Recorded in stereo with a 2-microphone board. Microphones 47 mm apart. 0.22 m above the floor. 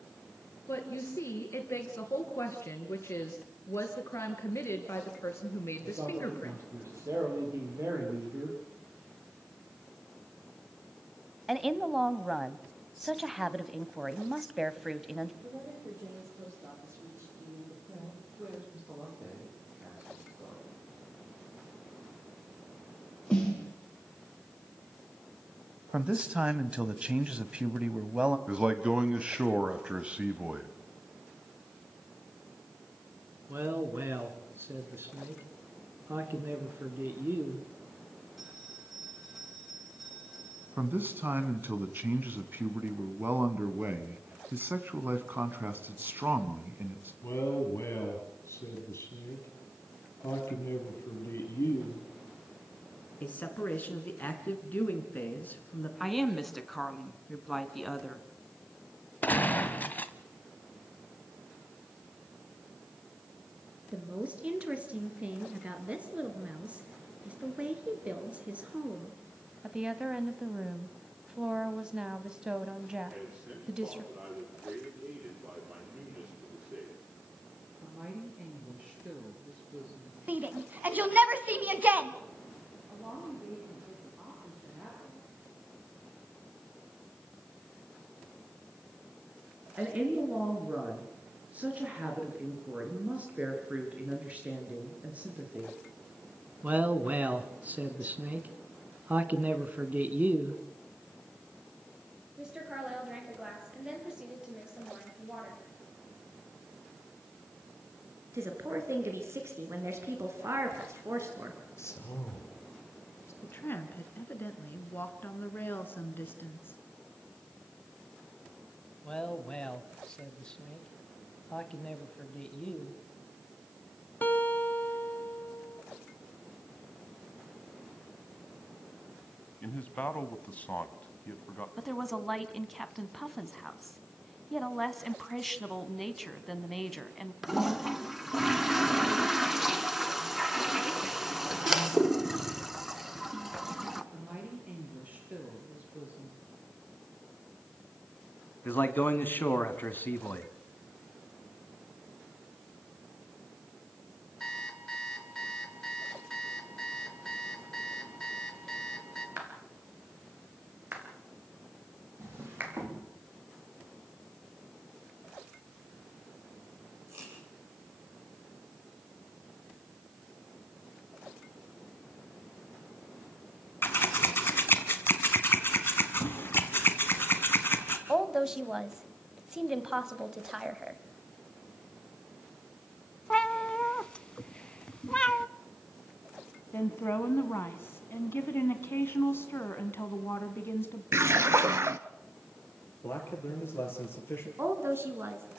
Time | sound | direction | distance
0.7 | a woman speaking | 70° left (ahead or behind) | 3.5 m
5.8 | a man speaking | 75° right (ahead or behind) | 6 m
11.5 | a woman speaking | 5° right (ahead or behind) | 1.1 m
15.4 | a woman speaking | 75° right (ahead or behind) | 7.5 m
17.9 | a man speaking | 35° right (ahead or behind) | 9 m
23.3 | a snare drum | 15° left (ahead or behind) | 6.5 m
25.9 | a man speaking | 25° right (ahead or behind) | 1.1 m
28.5 | a man speaking | 25° right (ahead or behind) | 1.1 m
33.5 | a man speaking | 55° right (ahead or behind) | 2.5 m
38.4 | a bell | 5° right (ahead or behind) | 9 m
40.8 | a man speaking | 45° right (ahead or behind) | 1.8 m
47.2 | a man speaking | 70° left (ahead or behind) | 6 m
53.2 | a man speaking | 35° left (ahead or behind) | 3 m
56.0 | a woman speaking | 5° left (ahead or behind) | 1.9 m
59.2 | a gunshot | 40° left (ahead or behind) | 1.1 m
63.9 | a woman speaking | 30° right (ahead or behind) | 3 m
69.6 | a woman speaking | 15° right (ahead or behind) | 1.2 m
73.1 | a man speaking | 35° right (ahead or behind) | 9 m
77.8 | a woman speaking | 30° right (ahead or behind) | 3.5 m
80.3 | a shout | 35° right (ahead or behind) | 1.4 m
82.9 | a woman speaking | 25° right (ahead or behind) | 5.5 m
89.8 | a woman speaking | 30° right (ahead or behind) | 4 m
96.6 | a man speaking | 35° right (ahead or behind) | 1.8 m
102.4 | a woman speaking | 15° right (ahead or behind) | 6.5 m
108.3 | a woman speaking | 70° right (ahead or behind) | 3.5 m
111.8 | a man speaking | 75° left (ahead or behind) | 4 m
113.4 | a woman speaking | 50° left (ahead or behind) | 2 m
119.0 | a man speaking | 20° left (ahead or behind) | 1.6 m
124.2 | a guitar | 45° left (ahead or behind) | 1.2 m
129.6 | a man speaking | 35° left (ahead or behind) | 1.2 m
131.8 | a woman speaking | 5° left (ahead or behind) | 1.6 m
137.4 | a toilet flushing | 5° right (ahead or behind) | 1.0 m
144.1 | a woman speaking | 35° right (ahead or behind) | 4.5 m
148.7 | a man speaking | 45° left (ahead or behind) | 1.6 m
154.4 | an alarm clock | 15° left (ahead or behind) | 2.5 m
159.4 | a clap | 40° right (ahead or behind) | 3.5 m
162.2 | a drawer | 70° right (ahead or behind) | 7 m
167.1 | a crack | 60° right (ahead or behind) | 10 m
173.8 | scissors | 50° left (ahead or behind) | 1.8 m
178.1 | a woman speaking | 10° right (ahead or behind) | 1.4 m
183.3 | a cat meowing | 20° left (ahead or behind) | 0.6 m
186.7 | a woman speaking | 55° left (ahead or behind) | 2 m
191.1 | a splash | 70° right (ahead or behind) | 0.6 m
193.0 | a man speaking | 50° left (ahead or behind) | 6 m
194.6 | a woman speaking | 55° right (ahead or behind) | 3 m